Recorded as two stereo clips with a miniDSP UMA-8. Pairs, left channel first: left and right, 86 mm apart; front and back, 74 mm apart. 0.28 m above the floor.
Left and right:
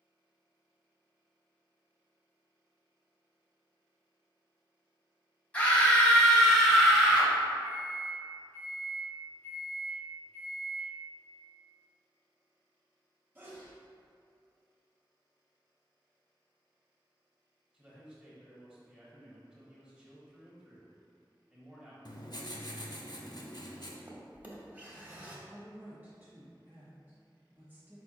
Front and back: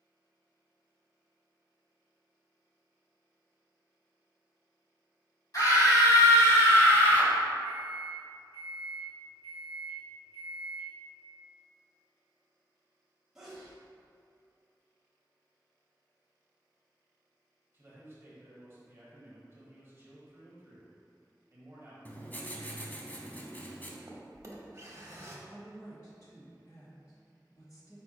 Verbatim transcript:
To let him stay there most of the afternoon until he was chilled through and through and worn out. All right, too, and but still.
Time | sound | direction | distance
5.5 | a scream | 20° left | 1.4 m
7.6 | a microwave | 25° left | 1.8 m
13.3 | a sneeze | 100° right | 1.2 m
17.7 | a man speaking | 155° right | 1.2 m
22.1 | writing | 65° left | 0.5 m
24.1 | a drawer | 150° right | 0.8 m
25.5 | a woman speaking | 25° right | 1.8 m